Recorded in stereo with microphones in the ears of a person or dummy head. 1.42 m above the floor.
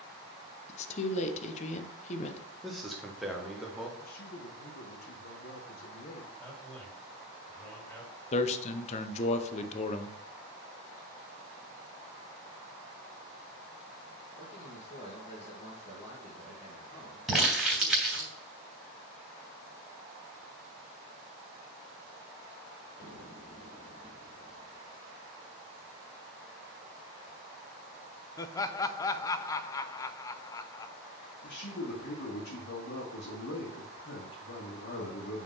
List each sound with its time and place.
0.7 s a woman speaking: 35° left (ahead or behind), 0.8 m
2.6 s a man speaking: centre (ahead or behind), 1.4 m
4.0 s a man speaking: 45° left (ahead or behind), 1.2 m
6.4 s a man speaking: 10° left (ahead or behind), 3 m
8.3 s a man speaking: 35° left (ahead or behind), 0.7 m
14.4 s a man speaking: 35° left (ahead or behind), 2.5 m
17.3 s crumpling: centre (ahead or behind), 3 m
23.0 s an explosion: 80° left, 3 m
28.4 s laughter: 15° left (ahead or behind), 0.5 m
31.4 s a man speaking: 55° left (ahead or behind), 2 m